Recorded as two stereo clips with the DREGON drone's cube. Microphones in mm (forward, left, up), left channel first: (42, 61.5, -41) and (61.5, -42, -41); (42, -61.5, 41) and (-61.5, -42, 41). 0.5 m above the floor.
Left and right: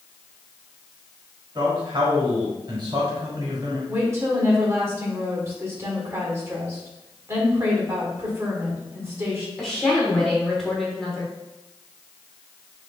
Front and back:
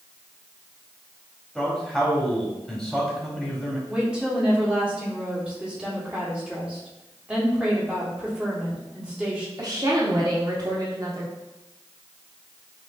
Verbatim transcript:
Trot, how consult the company of vermin? Wait till in everlasting robes this democrat is dressed, then prate about preferment and station. A sham wedding, retorted another.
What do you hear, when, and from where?
1.6 s a man speaking: 105° right, 1.5 m
3.9 s a woman speaking: 120° right, 1.5 m
9.6 s a woman speaking: 175° right, 0.9 m